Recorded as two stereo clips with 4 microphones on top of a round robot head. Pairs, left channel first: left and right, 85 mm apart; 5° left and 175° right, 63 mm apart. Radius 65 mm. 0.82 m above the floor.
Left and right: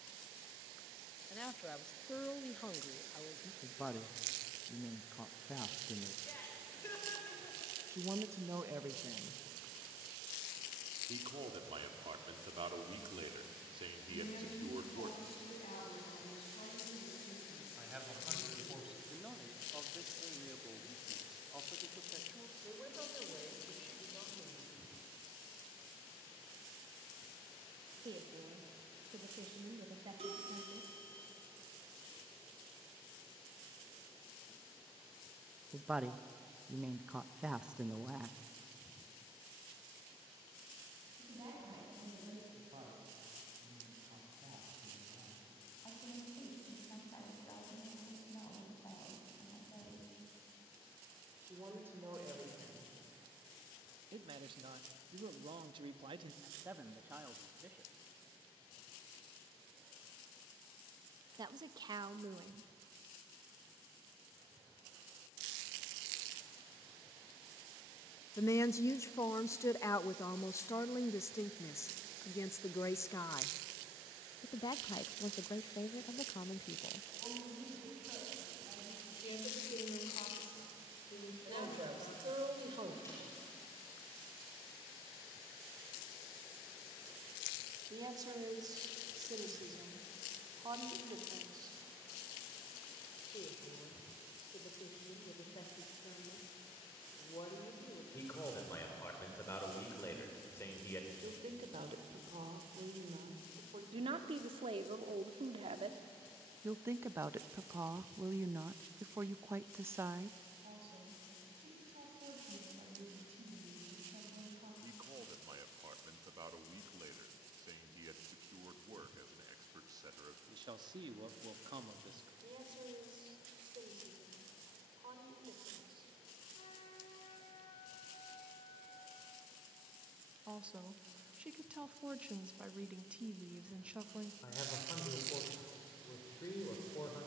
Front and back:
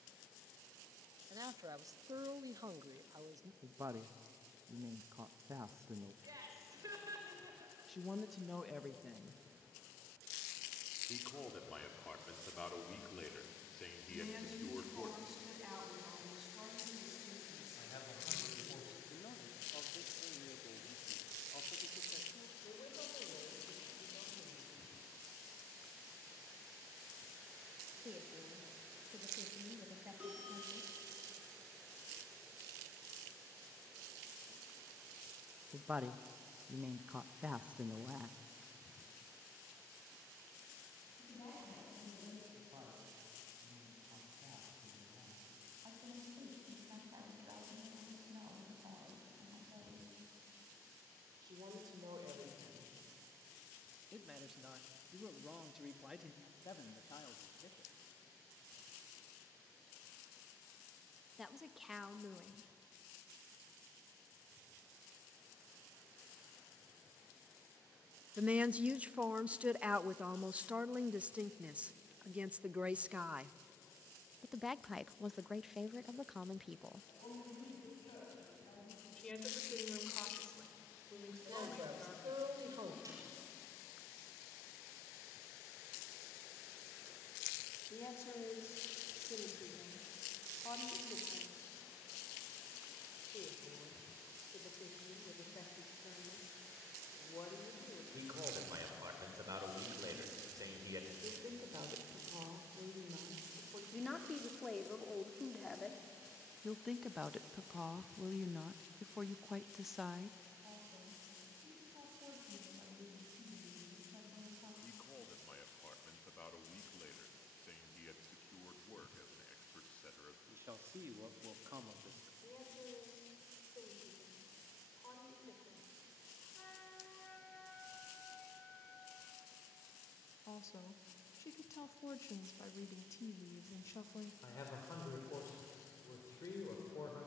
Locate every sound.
1.3 s a man speaking: 170° left, 0.6 m
3.6 s a woman speaking: 170° left, 0.7 m
6.2 s laughter: 160° left, 4.5 m
7.9 s a woman speaking: 90° right, 0.9 m
11.1 s a man speaking: 80° right, 2.5 m
14.1 s a woman speaking: 100° left, 5 m
17.8 s a man speaking: 10° right, 5 m
19.1 s a man speaking: straight ahead, 1.7 m
22.6 s a woman speaking: 5° right, 3.5 m
28.1 s a woman speaking: 110° right, 1.6 m
30.2 s a bell: 105° right, 8.5 m
35.7 s a woman speaking: 150° right, 0.7 m
41.2 s a woman speaking: 45° right, 6.5 m
42.5 s a woman speaking: 130° right, 6 m
45.8 s a woman speaking: 155° left, 5.5 m
51.4 s a woman speaking: 160° right, 4 m
54.1 s a man speaking: 90° right, 1.2 m
56.4 s a man speaking: 25° right, 1.2 m
61.4 s a woman speaking: 90° right, 0.9 m
68.4 s a woman speaking: 125° left, 0.6 m
74.4 s a woman speaking: 100° left, 0.5 m
77.1 s a woman speaking: 10° right, 6.5 m
79.2 s a woman speaking: 80° left, 4 m
81.5 s a man speaking: 135° right, 3 m
83.0 s a snare drum: 155° left, 10 m
87.9 s a woman speaking: 50° right, 2.5 m
93.3 s a woman speaking: 55° left, 2.5 m
98.1 s a man speaking: 155° left, 4 m
101.2 s a woman speaking: 120° right, 2.5 m
103.9 s a woman speaking: 85° right, 1.7 m
106.6 s a woman speaking: 95° right, 0.8 m
110.6 s a woman speaking: 115° right, 4.5 m
114.8 s a man speaking: 65° right, 1.6 m
120.5 s a man speaking: 125° right, 1.3 m
122.4 s a woman speaking: 65° right, 3 m
126.5 s a flute: 70° left, 2 m
130.5 s a woman speaking: 15° right, 1.2 m
134.4 s a man speaking: 35° left, 3.5 m